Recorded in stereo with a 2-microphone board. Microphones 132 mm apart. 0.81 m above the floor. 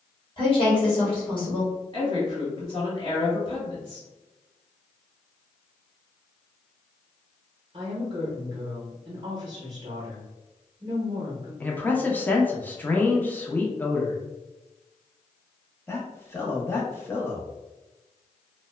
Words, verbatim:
Poach eggs as soft as possible. Every prude puts on an air of repugnance. I am a Girton girl, an officer's daughter. No more of An oppressive sense of strange, sweet odor. That fellow, that fellow!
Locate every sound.
0.4 s a woman speaking: 40° left (ahead or behind), 1.4 m
1.9 s a woman speaking: 40° left (ahead or behind), 1.5 m
7.7 s a woman speaking: 35° right (ahead or behind), 0.8 m
11.6 s a man speaking: 15° left (ahead or behind), 0.5 m
15.9 s a man speaking: 15° left (ahead or behind), 0.7 m